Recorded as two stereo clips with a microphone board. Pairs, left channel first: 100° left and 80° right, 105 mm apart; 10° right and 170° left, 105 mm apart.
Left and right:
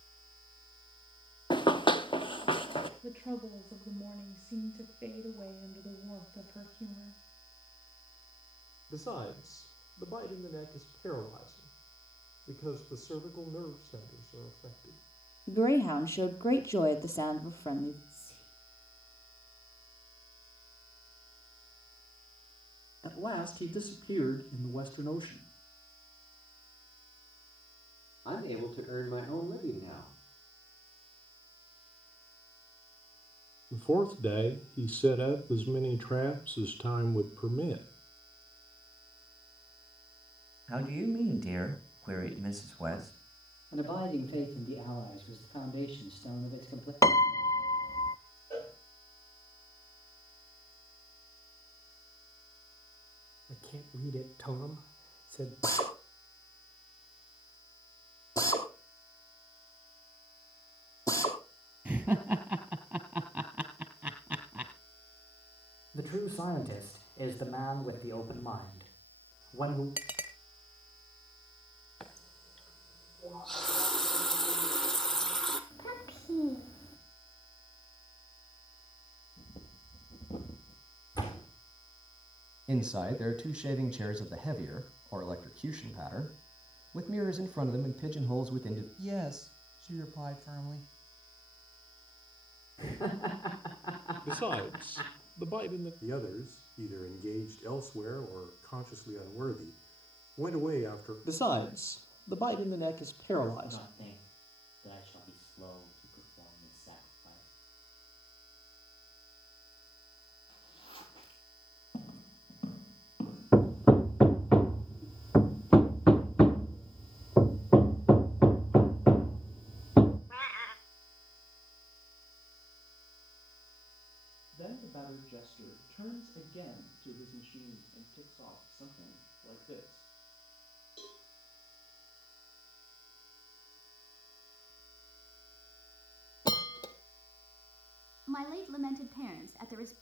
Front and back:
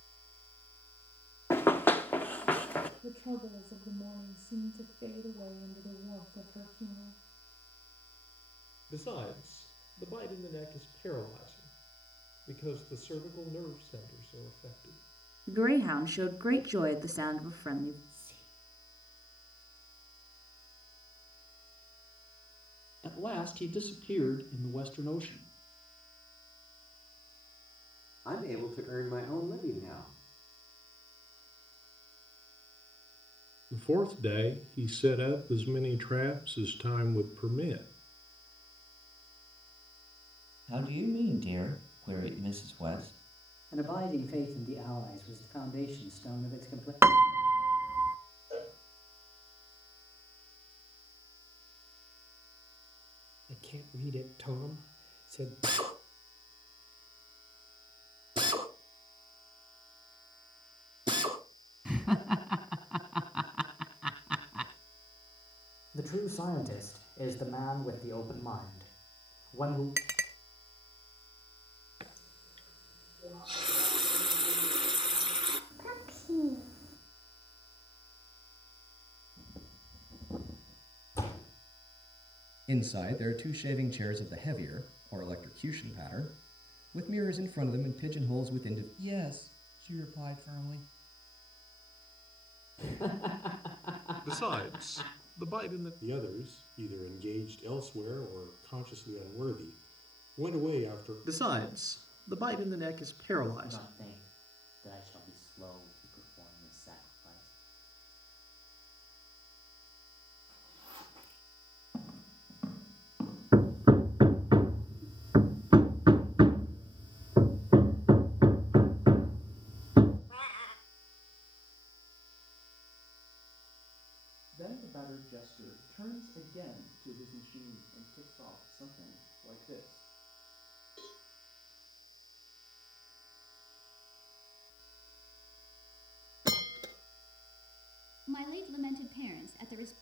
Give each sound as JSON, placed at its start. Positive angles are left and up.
{"t": 1.5, "sound": "running footsteps", "azimuth_deg": 55, "distance_m": 1.0}
{"t": 3.0, "sound": "a woman speaking", "azimuth_deg": -160, "distance_m": 8.5}
{"t": 8.9, "sound": "a man speaking", "azimuth_deg": 50, "distance_m": 2.5}
{"t": 15.5, "sound": "a woman speaking", "azimuth_deg": 140, "distance_m": 1.7}
{"t": 18.1, "sound": "whispering", "azimuth_deg": 100, "distance_m": 4.0}
{"t": 23.0, "sound": "a man speaking", "azimuth_deg": 65, "distance_m": 4.0}
{"t": 28.2, "sound": "a man speaking", "azimuth_deg": 70, "distance_m": 10.0}
{"t": 33.7, "sound": "a man speaking", "azimuth_deg": 170, "distance_m": 1.9}
{"t": 40.7, "sound": "a man speaking", "azimuth_deg": -170, "distance_m": 4.5}
{"t": 43.7, "sound": "a man speaking", "azimuth_deg": 75, "distance_m": 8.0}
{"t": 47.0, "sound": "a piano", "azimuth_deg": 120, "distance_m": 0.5}
{"t": 48.5, "sound": "a cowbell", "azimuth_deg": 170, "distance_m": 8.0}
{"t": 53.5, "sound": "a man speaking", "azimuth_deg": 170, "distance_m": 3.0}
{"t": 55.6, "sound": "a drill", "azimuth_deg": 150, "distance_m": 2.5}
{"t": 61.9, "sound": "laughter", "azimuth_deg": -130, "distance_m": 1.6}
{"t": 65.9, "sound": "a man speaking", "azimuth_deg": 55, "distance_m": 5.5}
{"t": 70.0, "sound": "a clink", "azimuth_deg": -140, "distance_m": 1.1}
{"t": 72.0, "sound": "a running tap", "azimuth_deg": -175, "distance_m": 1.5}
{"t": 75.7, "sound": "a child speaking", "azimuth_deg": 150, "distance_m": 5.0}
{"t": 79.4, "sound": "breathing", "azimuth_deg": 110, "distance_m": 3.0}
{"t": 81.2, "sound": "a door slam", "azimuth_deg": 50, "distance_m": 3.5}
{"t": 82.7, "sound": "a man speaking", "azimuth_deg": -160, "distance_m": 2.5}
{"t": 89.0, "sound": "a woman speaking", "azimuth_deg": -165, "distance_m": 3.0}
{"t": 92.8, "sound": "laughter", "azimuth_deg": 55, "distance_m": 5.5}
{"t": 94.2, "sound": "a man speaking", "azimuth_deg": 80, "distance_m": 1.1}
{"t": 96.0, "sound": "a man speaking", "azimuth_deg": 165, "distance_m": 3.0}
{"t": 101.2, "sound": "a man speaking", "azimuth_deg": 145, "distance_m": 1.8}
{"t": 103.6, "sound": "a man speaking", "azimuth_deg": 85, "distance_m": 6.5}
{"t": 110.5, "sound": "a zipper", "azimuth_deg": 135, "distance_m": 6.0}
{"t": 111.9, "sound": "footsteps", "azimuth_deg": 90, "distance_m": 2.5}
{"t": 113.5, "sound": "hammering", "azimuth_deg": 175, "distance_m": 0.7}
{"t": 120.3, "sound": "a cat meowing", "azimuth_deg": 30, "distance_m": 1.6}
{"t": 124.5, "sound": "a woman speaking", "azimuth_deg": 130, "distance_m": 6.0}
{"t": 131.0, "sound": "a cowbell", "azimuth_deg": 70, "distance_m": 6.0}
{"t": 136.4, "sound": "a bell", "azimuth_deg": 135, "distance_m": 1.0}
{"t": 138.3, "sound": "a woman speaking", "azimuth_deg": -155, "distance_m": 2.5}